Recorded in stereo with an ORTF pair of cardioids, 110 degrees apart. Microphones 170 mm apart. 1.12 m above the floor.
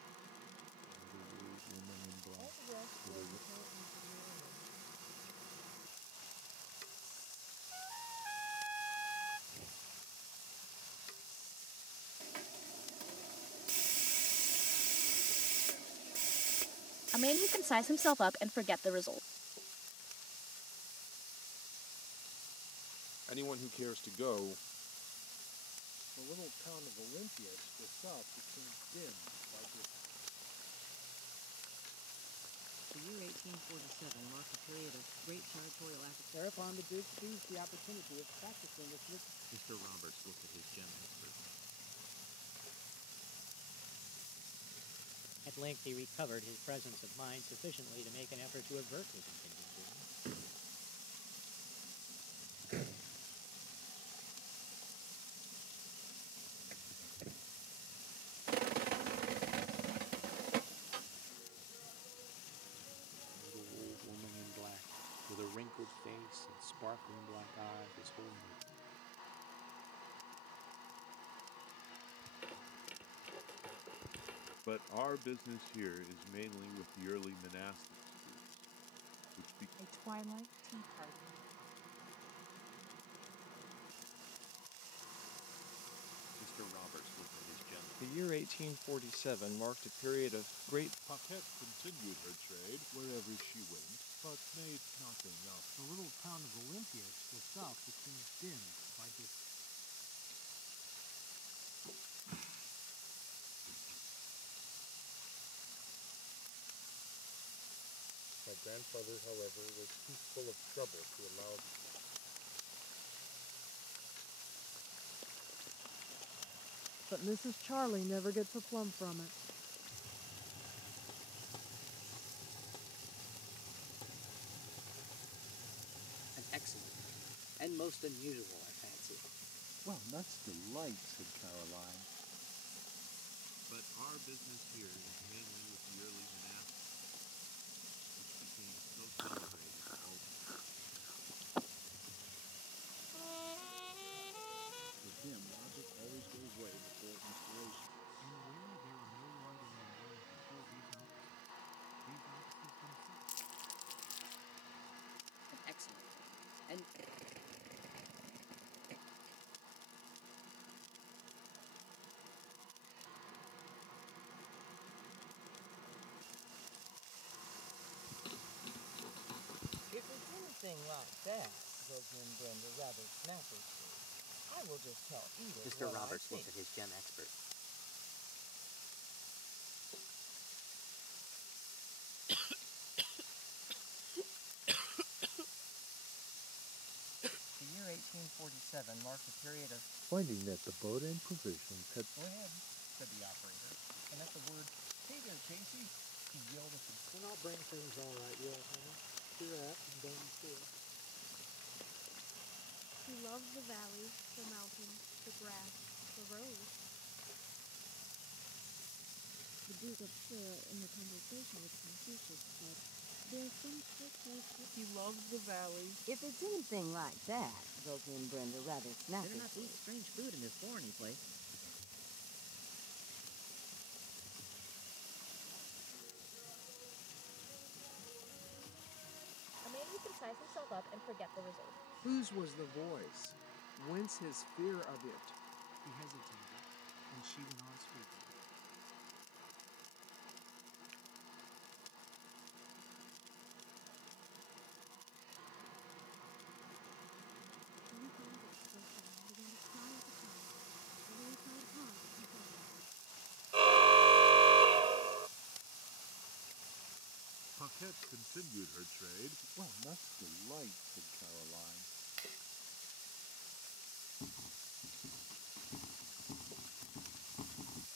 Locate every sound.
0.9 s a man speaking: 65° right
2.4 s a woman speaking: 55° right
7.7 s a trumpet: 10° right
9.5 s a whoosh: 40° right
12.2 s a hiss: 55° right
17.1 s a woman speaking: straight ahead
23.3 s a man speaking: 35° left
26.2 s a man speaking: 70° left
32.9 s a man speaking: 45° right
36.3 s a man speaking: 45° left
39.5 s a man speaking: 40° right
45.5 s a man speaking: 45° left
50.2 s a door slam: 55° right
52.7 s a door slam: 60° right
58.5 s a rattle: 65° right
63.3 s a man speaking: 60° right
72.2 s a squeak: 10° right
74.7 s a man speaking: 60° left
79.8 s a woman speaking: 20° right
86.4 s a man speaking: 55° left
88.0 s a man speaking: 50° left
91.1 s a man speaking: 30° left
95.8 s a man speaking: 5° right
101.8 s a cupboard door: 50° right
108.5 s a man speaking: 45° left
117.1 s a woman speaking: straight ahead
119.9 s a hiss: 30° left
126.4 s a man speaking: 65° left
129.8 s a man speaking: 20° right
133.7 s a man speaking: 50° right
139.2 s chewing: straight ahead
143.1 s a trumpet: straight ahead
145.0 s a man speaking: 40° right
148.2 s a man speaking: 10° right
153.3 s crumpling: 50° left
155.5 s a man speaking: 70° left
156.9 s a rattle: 60° right
168.1 s a squeak: 30° left
169.9 s a woman speaking: 40° right
175.6 s a man speaking: 20° left
182.3 s a cough: 10° right
187.6 s a man speaking: 15° left
190.1 s a man speaking: 20° right
192.2 s a man speaking: 45° right
197.1 s a man speaking: 25° left
203.1 s a woman speaking: 15° left
209.7 s a woman speaking: 30° right
214.8 s a woman speaking: 60° right
216.1 s a woman speaking: 20° right
219.2 s a man speaking: 55° right
229.6 s a woman speaking: 5° right
232.0 s a woman speaking: 70° left
235.8 s a man speaking: 5° right
240.9 s a finger snap: 50° right
247.9 s a woman speaking: 30° right
253.5 s a car horn: 35° right
257.6 s a man speaking: 20° right
259.6 s a man speaking: 15° right
262.2 s a clap: 50° right
264.2 s a rattle: 45° left